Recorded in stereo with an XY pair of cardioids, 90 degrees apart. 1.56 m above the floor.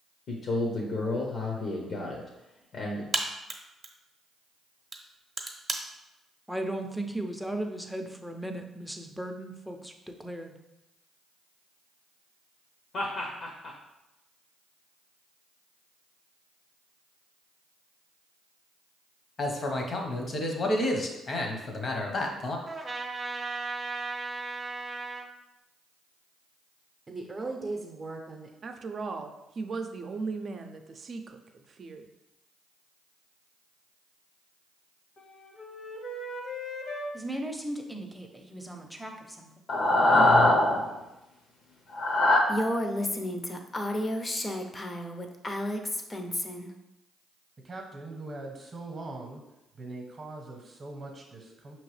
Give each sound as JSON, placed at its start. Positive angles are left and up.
{"t": 0.3, "sound": "a man speaking", "azimuth_deg": 65, "distance_m": 0.9}
{"t": 3.1, "sound": "a crack", "azimuth_deg": -30, "distance_m": 0.8}
{"t": 6.5, "sound": "a woman speaking", "azimuth_deg": 5, "distance_m": 0.6}
{"t": 12.9, "sound": "laughter", "azimuth_deg": 60, "distance_m": 0.8}
{"t": 19.4, "sound": "a man speaking", "azimuth_deg": 50, "distance_m": 0.9}
{"t": 22.7, "sound": "a trumpet", "azimuth_deg": -25, "distance_m": 0.8}
{"t": 27.1, "sound": "a woman speaking", "azimuth_deg": -30, "distance_m": 0.7}
{"t": 28.6, "sound": "a woman speaking", "azimuth_deg": -50, "distance_m": 0.5}
{"t": 35.2, "sound": "a flute", "azimuth_deg": 55, "distance_m": 1.0}
{"t": 37.1, "sound": "a woman speaking", "azimuth_deg": 0, "distance_m": 0.7}
{"t": 39.7, "sound": "breathing", "azimuth_deg": 60, "distance_m": 0.9}
{"t": 42.5, "sound": "a woman speaking", "azimuth_deg": 30, "distance_m": 0.6}
{"t": 47.6, "sound": "a man speaking", "azimuth_deg": -30, "distance_m": 0.9}